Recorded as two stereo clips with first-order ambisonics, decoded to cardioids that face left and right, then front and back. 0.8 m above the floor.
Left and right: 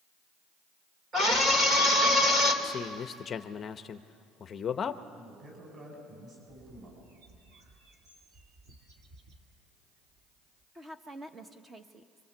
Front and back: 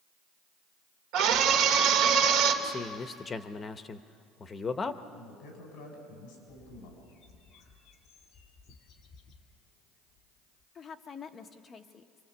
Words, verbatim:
Seeing this, the gentleman asked him, "What are you about?" Perhaps I met Mister Tracy.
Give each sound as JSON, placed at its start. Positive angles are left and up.
{"t": 1.1, "sound": "a scream", "azimuth_deg": -155, "distance_m": 3.0}
{"t": 2.6, "sound": "a man speaking", "azimuth_deg": 55, "distance_m": 0.8}
{"t": 5.1, "sound": "a man speaking", "azimuth_deg": -40, "distance_m": 7.5}
{"t": 6.5, "sound": "a bird", "azimuth_deg": -45, "distance_m": 1.8}
{"t": 10.8, "sound": "a woman speaking", "azimuth_deg": -35, "distance_m": 0.9}